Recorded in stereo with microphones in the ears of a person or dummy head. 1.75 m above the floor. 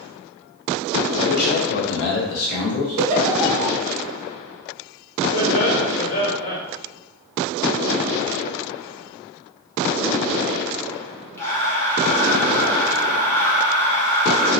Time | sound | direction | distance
1.2 | a man speaking | 30° left (ahead or behind) | 0.7 m
3.0 | a giggle | 40° right (ahead or behind) | 0.7 m
5.3 | laughter | 45° left (ahead or behind) | 0.7 m
11.4 | breathing | 15° left (ahead or behind) | 1.1 m